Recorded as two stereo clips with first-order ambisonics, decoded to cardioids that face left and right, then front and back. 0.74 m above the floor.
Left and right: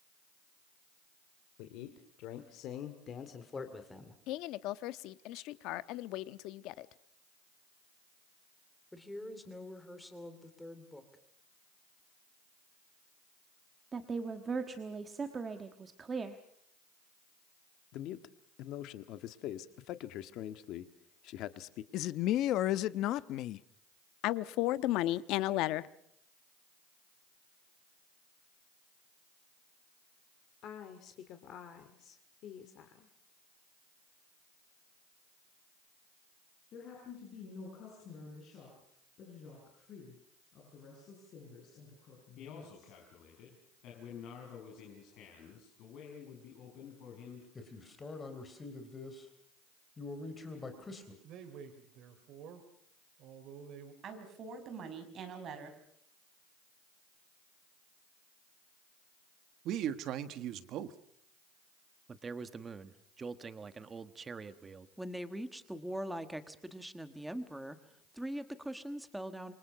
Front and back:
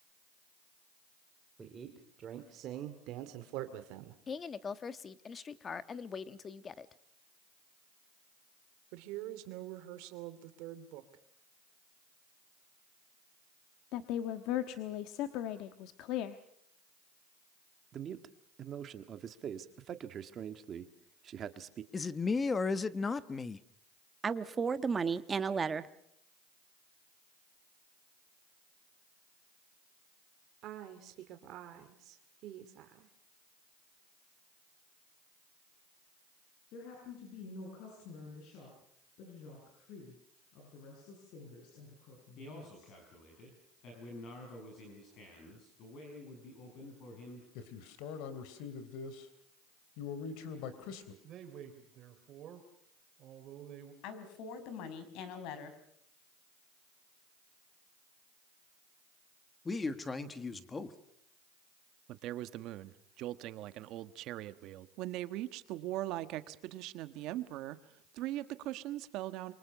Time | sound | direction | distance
1.6 | a man speaking | 105° left | 2.5 m
4.3 | a woman speaking | 65° left | 0.9 m
8.9 | a woman speaking | 175° left | 3 m
13.9 | a woman speaking | 20° right | 1.2 m
17.9 | a man speaking | 125° left | 1.5 m
21.9 | a man speaking | 70° left | 0.7 m
24.2 | a woman speaking | 110° left | 1.0 m
30.6 | a woman speaking | 135° left | 2.0 m
36.7 | a woman speaking | 35° left | 7.5 m
42.4 | a man speaking | 45° left | 5.5 m
47.5 | a man speaking | 15° left | 3 m
51.2 | a man speaking | 130° right | 3.5 m
54.0 | a woman speaking | 30° right | 4.5 m
59.6 | a man speaking | 70° right | 1.4 m
62.1 | a man speaking | 160° right | 1.2 m
65.0 | a woman speaking | 175° right | 1.4 m